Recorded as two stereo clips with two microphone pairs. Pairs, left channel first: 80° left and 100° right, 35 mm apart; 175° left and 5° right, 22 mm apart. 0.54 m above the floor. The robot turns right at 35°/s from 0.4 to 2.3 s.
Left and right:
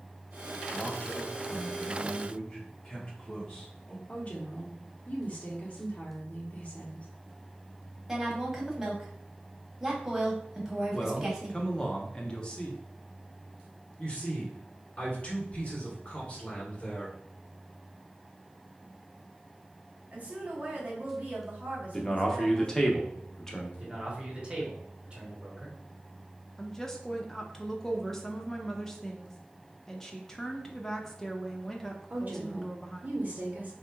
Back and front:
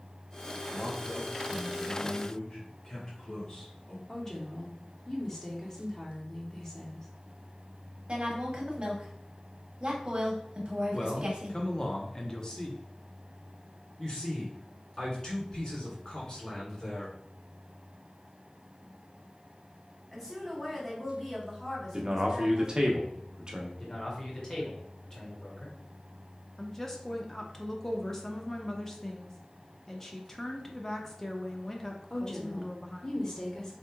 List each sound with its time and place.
0.7 s a man speaking: 70° left, 1.2 m; by 4.0 s 125° left, 1.2 m
4.1 s a woman speaking: 115° left, 0.9 m
8.1 s a woman speaking: 25° right, 1.1 m
10.9 s a man speaking: 135° left, 0.9 m
14.0 s a man speaking: 130° left, 1.8 m
20.1 s a woman speaking: 105° right, 1.3 m
21.9 s a man speaking: 10° left, 0.8 m
23.8 s a man speaking: 140° right, 1.3 m
26.6 s a woman speaking: 140° left, 0.6 m
32.1 s a woman speaking: 125° right, 0.9 m